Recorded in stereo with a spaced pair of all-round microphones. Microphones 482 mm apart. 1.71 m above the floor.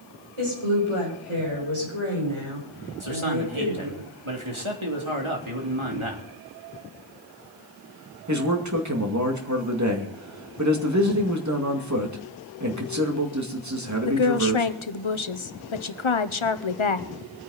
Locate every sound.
0.4 s a woman speaking: 85° right, 7 m; by 4.0 s 80° right, 8.5 m
3.0 s a man speaking: 75° right (ahead or behind), 3 m
8.3 s a man speaking: 35° right (ahead or behind), 2 m
14.1 s a woman speaking: 75° left (ahead or behind), 0.9 m